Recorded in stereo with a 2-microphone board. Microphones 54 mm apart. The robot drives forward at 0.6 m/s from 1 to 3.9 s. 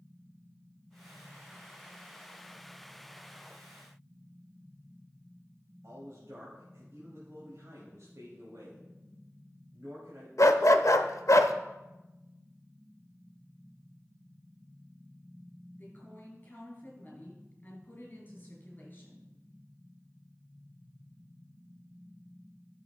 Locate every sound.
5.8 s a man speaking: 65° right (ahead or behind), 2.5 m
10.4 s a dog barking: 75° left (ahead or behind), 0.6 m
15.8 s a woman speaking: 35° left (ahead or behind), 4 m